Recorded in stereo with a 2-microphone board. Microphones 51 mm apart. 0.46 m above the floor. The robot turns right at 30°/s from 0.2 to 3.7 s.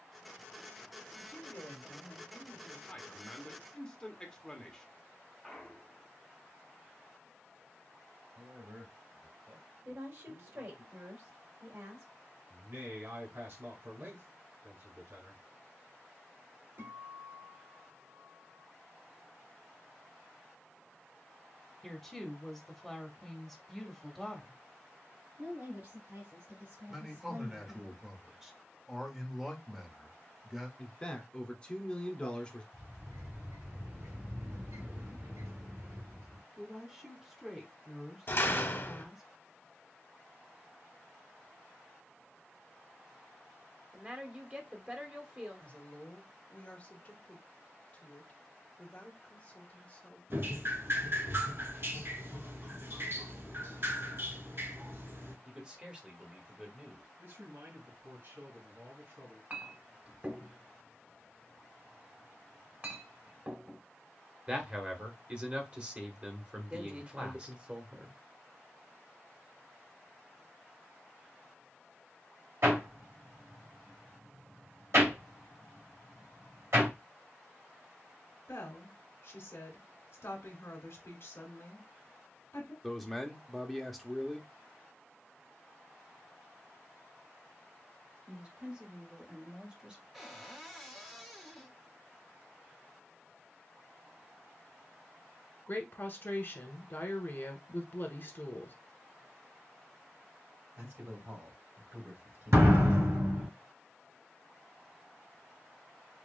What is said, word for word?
I command an instant explanation. However, the clock... Did I shoot straight first? He asked. Nay, I pass not for length, answered the tenor. Here, too, was the Flower Queen's beautiful daughter. No language suffices to describe many other natural products are in like manner got. In fact, over two million dollars were. Did I shoot straight first? He asked. The madder you get, the better you'll feel. As a law, we are subjected to it without consulting some. He could scarcely believe the good news. This reminded the poor children of all the trouble that, however, is enough to save them from Genji being tried to console her. Belle, she said, stopping her other speech suddenly. Those men? Bobby asked wearily. He was Prince of Evil and the most responsible. Great prostration, diarrhea with bloody stools. Baskerville Hall, October fifteenth.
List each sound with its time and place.
1.1 s a man speaking: 80° left, 1.7 m; by 2.8 s 130° left, 1.7 m
2.9 s a man speaking: 25° left (ahead or behind), 1.0 m; by 4.9 s 15° left (ahead or behind), 1.0 m
5.4 s a clunk: 5° left (ahead or behind), 1.1 m
8.3 s a man speaking: 60° right (ahead or behind), 1.8 m
9.8 s a woman speaking: 60° right (ahead or behind), 1.9 m
12.5 s a man speaking: 50° right (ahead or behind), 2 m
16.8 s a guitar: 75° right (ahead or behind), 2.5 m
21.8 s a woman speaking: centre (ahead or behind), 0.8 m
25.4 s a woman speaking: 50° right (ahead or behind), 1.6 m
26.9 s a man speaking: 5° right (ahead or behind), 1.0 m
30.8 s a man speaking: 20° left (ahead or behind), 1.1 m
32.7 s a sliding door: 85° right, 3 m
36.5 s a woman speaking: 10° right (ahead or behind), 1.3 m
38.3 s a door slam: 50° left (ahead or behind), 0.8 m
43.9 s a woman speaking: 30° right (ahead or behind), 1.0 m
45.6 s a woman speaking: 30° left (ahead or behind), 1.5 m
50.3 s dripping: 55° right (ahead or behind), 3 m
55.5 s a man speaking: 20° right (ahead or behind), 1.3 m
57.2 s a man speaking: 60° right (ahead or behind), 2.5 m
59.5 s a clink: 35° right (ahead or behind), 0.9 m
64.5 s a man speaking: 25° right (ahead or behind), 1.3 m
66.7 s a man speaking: 25° right (ahead or behind), 0.9 m
72.6 s hammering: 65° right (ahead or behind), 2 m
78.5 s a woman speaking: 55° left (ahead or behind), 1.6 m
82.8 s a man speaking: centre (ahead or behind), 0.7 m
88.3 s a woman speaking: 15° right (ahead or behind), 1.3 m
90.1 s a cupboard door: centre (ahead or behind), 1.1 m
95.7 s a woman speaking: 50° left (ahead or behind), 1.2 m
100.8 s a man speaking: 60° right (ahead or behind), 2.5 m
102.5 s a door slam: 80° right, 3 m